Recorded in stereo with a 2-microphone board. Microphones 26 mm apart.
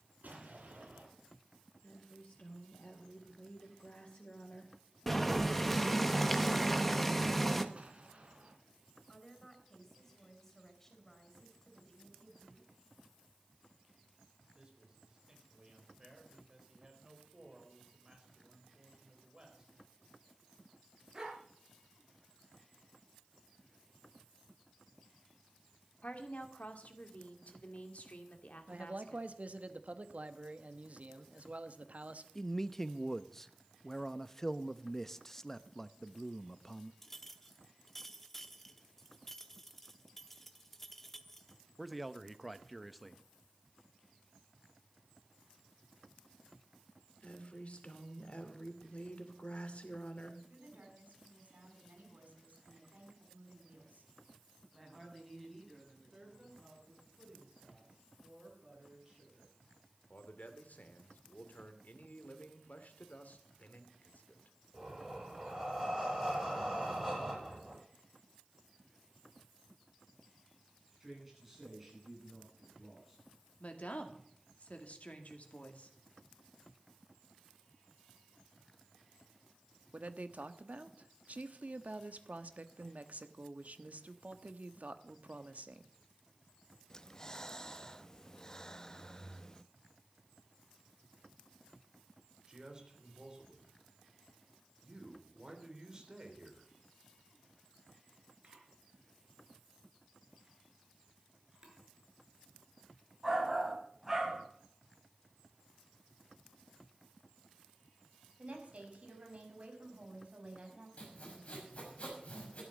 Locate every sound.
0.2 s an explosion: 80° right, 9 m
1.8 s a woman speaking: 55° left (ahead or behind), 3 m
5.1 s boiling: 5° left (ahead or behind), 1.2 m
7.8 s an explosion: 50° right (ahead or behind), 3 m
9.1 s a woman speaking: 20° left (ahead or behind), 4.5 m
14.6 s a man speaking: 30° right (ahead or behind), 4.5 m
21.1 s a dog barking: 20° right (ahead or behind), 6 m
26.0 s a woman speaking: 60° left (ahead or behind), 2 m
28.7 s a man speaking: 55° right (ahead or behind), 1.2 m
32.4 s a man speaking: 15° left (ahead or behind), 0.5 m
37.0 s a clink: 10° left (ahead or behind), 0.9 m
41.8 s a man speaking: centre (ahead or behind), 0.8 m
47.2 s a woman speaking: 50° left (ahead or behind), 2.5 m
50.5 s a woman speaking: 85° right, 5.5 m
54.7 s a woman speaking: 10° right (ahead or behind), 5 m
56.1 s a woman speaking: 25° right (ahead or behind), 9 m
60.1 s a man speaking: 85° left, 2 m
64.7 s breathing: 5° right (ahead or behind), 9.5 m
70.9 s a man speaking: 10° right (ahead or behind), 9 m
73.6 s a woman speaking: 60° left (ahead or behind), 2 m
79.9 s a woman speaking: 70° right (ahead or behind), 1.1 m
86.9 s breathing: 25° left (ahead or behind), 0.6 m
92.5 s a man speaking: 30° right (ahead or behind), 3.5 m
98.4 s a camera shutter: 35° right (ahead or behind), 5.5 m
103.2 s a shout: 15° right (ahead or behind), 5 m
108.4 s a woman speaking: 50° right (ahead or behind), 5.5 m
111.0 s sawing: 45° left (ahead or behind), 6 m